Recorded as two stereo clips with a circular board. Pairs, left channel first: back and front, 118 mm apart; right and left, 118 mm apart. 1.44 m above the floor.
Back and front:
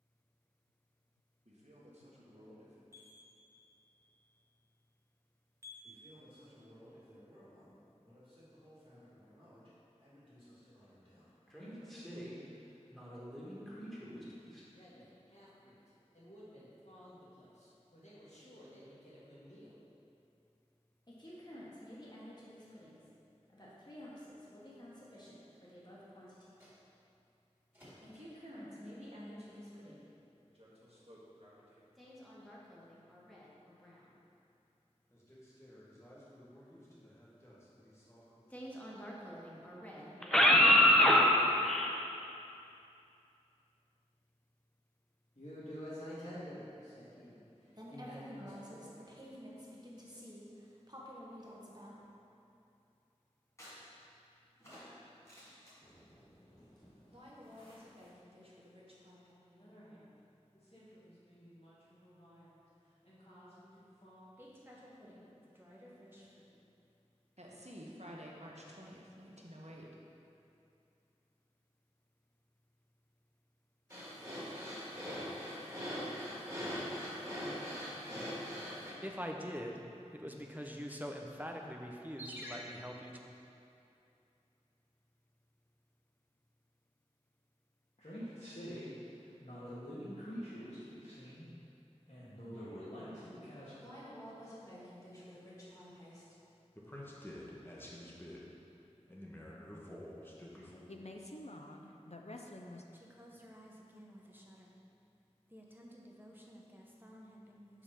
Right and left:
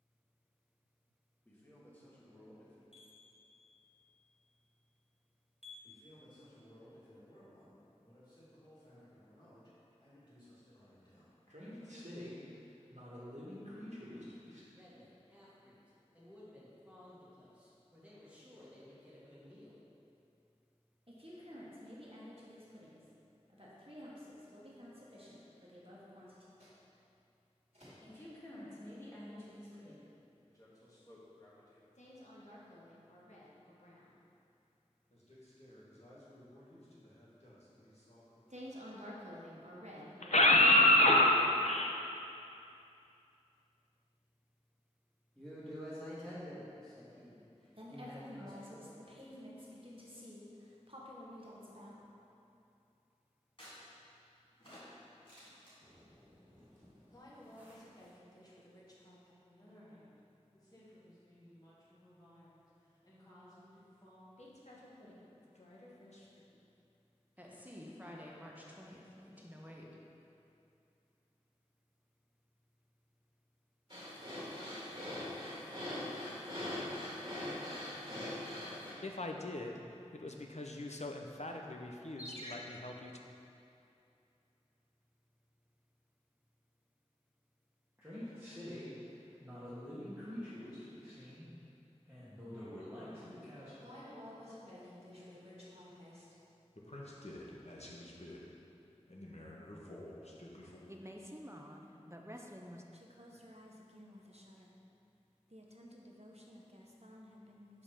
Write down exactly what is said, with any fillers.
We feel that such a world, we feel that such a world, if there were one, would upset the whole fabric of our knowledge and reduce us to lying down. Strange to say, not a living creature was to be seen. Redmen, half-breeds, and woodmen thronged the place, where they were sure they would get a good meal. A few currants may be added to these puddings. About three ounces will be found sufficient for the above quantity. A few currants may be added to these puddings. Gentle slope of gravity. Stains on dark clothing are red or brown. As Dick stared, his eyes were more used to the half dust that he saw. Stains on dark clothing are red or brown. You do as I tell you, said he. Then everything rises, the pavements begin to see, popular readings about. Lying along was a bed of fish with rich content. On the other hand, the symptoms may be much more violent and cause him to fall. Eight special pudding, dried or fish. At sea, Friday, March twentieth, nineteen oh eight. If I did, it was because you so emphatically refused to let me help you. Strange to say, not a living creature was to be seen, and though there were lights in the castle, lying along was a bed and fish with rich conquest. The prince did as he was bid, and the mariner Vol stood before him. It may seem odd, but wrestling was. She closed her eyes again with a shudder. The attempted devotion of Gaston had been used.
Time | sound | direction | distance
1.4 | a man speaking | 15° right | 1.3 m
2.9 | a chime | 65° right | 0.8 m
5.8 | a man speaking | 40° right | 2.5 m
11.5 | a man speaking | 90° left | 1.3 m
14.7 | a man speaking | 170° left | 1.7 m
21.1 | a woman speaking | 130° left | 1.1 m
26.6 | a microwave | 70° left | 1.7 m
28.0 | a woman speaking | 20° right | 1.8 m
30.5 | a man speaking | 30° right | 1.6 m
31.9 | a woman speaking | 90° right | 1.4 m
35.1 | a man speaking | 115° right | 1.7 m
38.5 | a woman speaking | 100° left | 1.1 m
40.2 | a scream | 95° right | 0.7 m
45.4 | a man speaking | 175° right | 2 m
47.8 | a woman speaking | 55° left | 1.1 m
53.6 | a crack | 120° right | 2.5 m
55.8 | footsteps | 120° left | 2 m
57.1 | a woman speaking | 35° right | 1.2 m
59.4 | a woman speaking | 150° right | 2.0 m
64.4 | a woman speaking | 70° right | 1.2 m
67.4 | a woman speaking | 15° left | 0.8 m
73.9 | breathing | 55° left | 1.5 m
79.0 | a man speaking | 75° right | 0.5 m
82.2 | a ringtone | 70° left | 0.8 m
88.0 | a man speaking | 160° left | 1.5 m
93.8 | a woman speaking | 120° left | 1.4 m
96.8 | a man speaking | 110° right | 1.0 m
100.9 | a woman speaking | 155° left | 0.5 m
102.9 | a woman speaking | 70° left | 0.7 m